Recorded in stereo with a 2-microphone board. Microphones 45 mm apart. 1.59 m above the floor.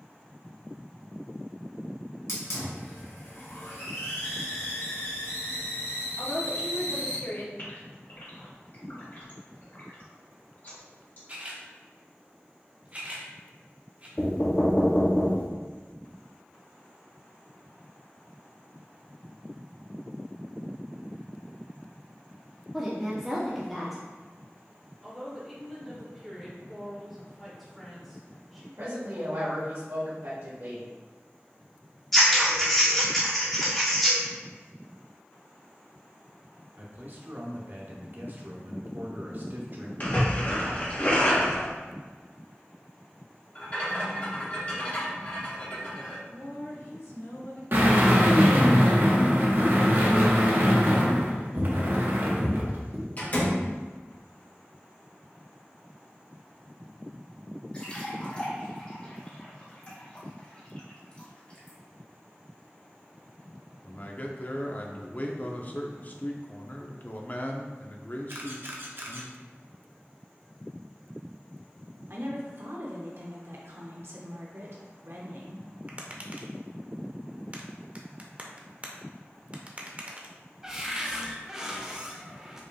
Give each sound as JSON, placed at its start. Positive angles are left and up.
{"t": 2.3, "sound": "a hiss", "side_deg": 80, "distance_m": 1.3}
{"t": 6.2, "sound": "a woman speaking", "side_deg": 55, "distance_m": 0.9}
{"t": 7.6, "sound": "a gasp", "side_deg": 50, "distance_m": 1.9}
{"t": 11.3, "sound": "a camera shutter", "side_deg": -30, "distance_m": 0.8}
{"t": 14.2, "sound": "knocking", "side_deg": 25, "distance_m": 0.6}
{"t": 22.7, "sound": "a woman speaking", "side_deg": 0, "distance_m": 0.7}
{"t": 25.0, "sound": "a woman speaking", "side_deg": 0, "distance_m": 1.4}
{"t": 28.8, "sound": "a woman speaking", "side_deg": -90, "distance_m": 1.0}
{"t": 32.1, "sound": "scissors", "side_deg": 5, "distance_m": 1.4}
{"t": 36.8, "sound": "a man speaking", "side_deg": -45, "distance_m": 0.8}
{"t": 40.0, "sound": "a splash", "side_deg": 35, "distance_m": 1.0}
{"t": 43.5, "sound": "a rattle", "side_deg": 30, "distance_m": 1.5}
{"t": 46.3, "sound": "a woman speaking", "side_deg": 70, "distance_m": 1.0}
{"t": 47.7, "sound": "a drill", "side_deg": -50, "distance_m": 0.8}
{"t": 53.2, "sound": "a door slam", "side_deg": 40, "distance_m": 1.3}
{"t": 57.7, "sound": "a splash", "side_deg": 25, "distance_m": 1.5}
{"t": 63.8, "sound": "a man speaking", "side_deg": 40, "distance_m": 0.5}
{"t": 68.3, "sound": "a camera shutter", "side_deg": -50, "distance_m": 0.6}
{"t": 72.1, "sound": "a woman speaking", "side_deg": -55, "distance_m": 0.6}
{"t": 75.9, "sound": "tapping", "side_deg": -30, "distance_m": 0.5}
{"t": 80.6, "sound": "a cupboard door", "side_deg": -10, "distance_m": 0.6}